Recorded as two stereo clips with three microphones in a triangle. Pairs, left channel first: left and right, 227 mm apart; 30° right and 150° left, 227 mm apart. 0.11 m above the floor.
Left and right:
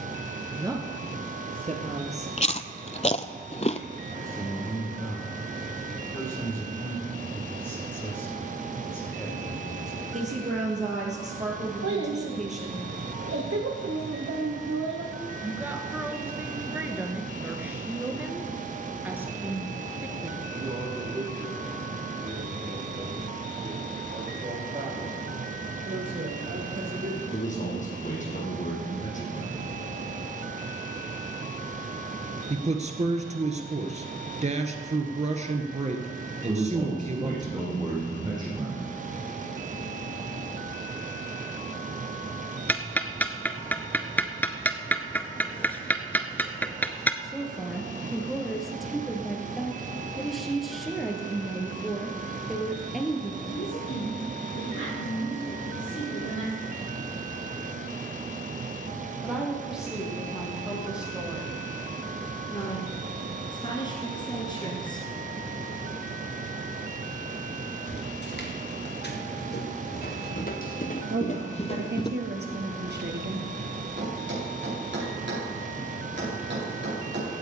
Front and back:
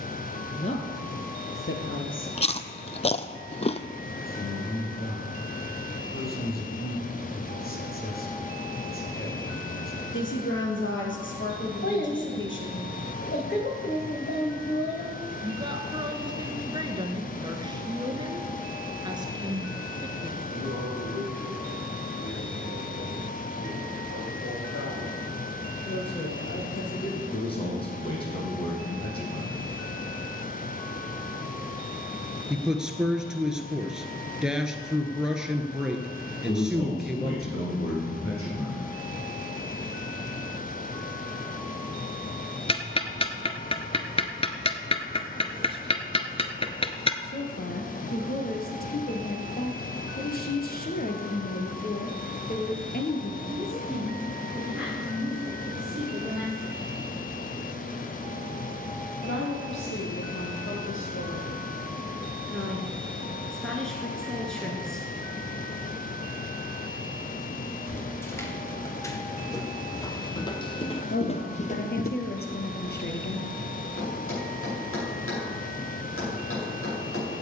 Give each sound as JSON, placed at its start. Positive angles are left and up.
{"t": 0.6, "sound": "a woman speaking", "azimuth_deg": -35, "distance_m": 1.1}
{"t": 2.4, "sound": "chewing", "azimuth_deg": 30, "distance_m": 0.5}
{"t": 4.1, "sound": "a man speaking", "azimuth_deg": 10, "distance_m": 4.0}
{"t": 10.1, "sound": "a woman speaking", "azimuth_deg": -40, "distance_m": 3.0}
{"t": 11.8, "sound": "a child speaking", "azimuth_deg": -75, "distance_m": 3.5}
{"t": 15.4, "sound": "a woman speaking", "azimuth_deg": -160, "distance_m": 1.3}
{"t": 20.5, "sound": "a man speaking", "azimuth_deg": -30, "distance_m": 6.5}
{"t": 25.8, "sound": "a man speaking", "azimuth_deg": -60, "distance_m": 3.5}
{"t": 27.3, "sound": "a man speaking", "azimuth_deg": 35, "distance_m": 4.5}
{"t": 32.5, "sound": "a man speaking", "azimuth_deg": -125, "distance_m": 1.4}
{"t": 36.5, "sound": "a man speaking", "azimuth_deg": -20, "distance_m": 5.0}
{"t": 42.7, "sound": "ticking", "azimuth_deg": 10, "distance_m": 0.9}
{"t": 47.2, "sound": "a woman speaking", "azimuth_deg": 0, "distance_m": 2.0}
{"t": 53.5, "sound": "a woman speaking", "azimuth_deg": 65, "distance_m": 5.0}
{"t": 59.2, "sound": "a woman speaking", "azimuth_deg": -5, "distance_m": 4.5}
{"t": 62.5, "sound": "a woman speaking", "azimuth_deg": 55, "distance_m": 1.7}
{"t": 67.9, "sound": "footsteps", "azimuth_deg": 50, "distance_m": 3.0}
{"t": 71.1, "sound": "a woman speaking", "azimuth_deg": -65, "distance_m": 2.0}
{"t": 74.0, "sound": "a thud", "azimuth_deg": -55, "distance_m": 6.5}